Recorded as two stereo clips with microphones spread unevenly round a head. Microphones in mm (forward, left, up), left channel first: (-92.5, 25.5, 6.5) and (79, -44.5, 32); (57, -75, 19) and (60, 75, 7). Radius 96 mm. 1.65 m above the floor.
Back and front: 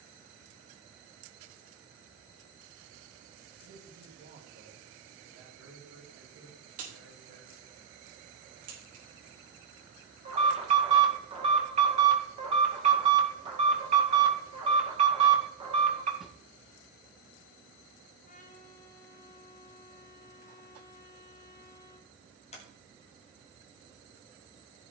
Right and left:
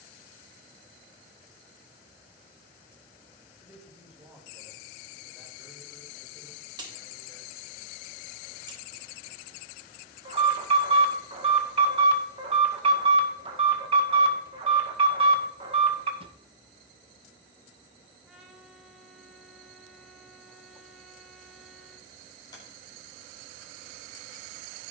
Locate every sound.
3.6 s a man speaking: 15° left, 5.5 m; by 7.8 s 5° right, 7 m
6.8 s a crack: 25° left, 3.5 m
10.2 s an alarm: 40° left, 2 m
16.2 s a drawer: 55° left, 0.8 m
18.3 s a trumpet: straight behind, 1.3 m
22.5 s a sliding door: 150° right, 2 m